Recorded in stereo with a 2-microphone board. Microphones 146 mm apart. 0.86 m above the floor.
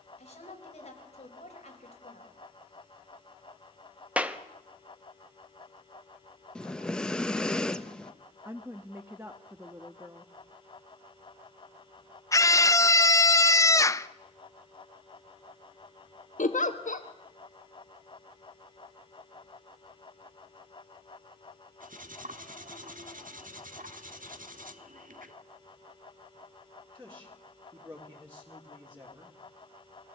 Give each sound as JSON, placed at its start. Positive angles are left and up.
{"t": 0.2, "sound": "a woman speaking", "side_deg": 50, "distance_m": 4.5}
{"t": 4.2, "sound": "a clap", "side_deg": -10, "distance_m": 1.1}
{"t": 6.5, "sound": "breathing", "side_deg": 5, "distance_m": 0.9}
{"t": 8.4, "sound": "a woman speaking", "side_deg": -15, "distance_m": 0.9}
{"t": 12.3, "sound": "a scream", "side_deg": 20, "distance_m": 0.5}
{"t": 16.4, "sound": "a giggle", "side_deg": 60, "distance_m": 1.4}
{"t": 21.8, "sound": "cutlery clinking", "side_deg": -65, "distance_m": 1.2}
{"t": 26.9, "sound": "a man speaking", "side_deg": -25, "distance_m": 2.5}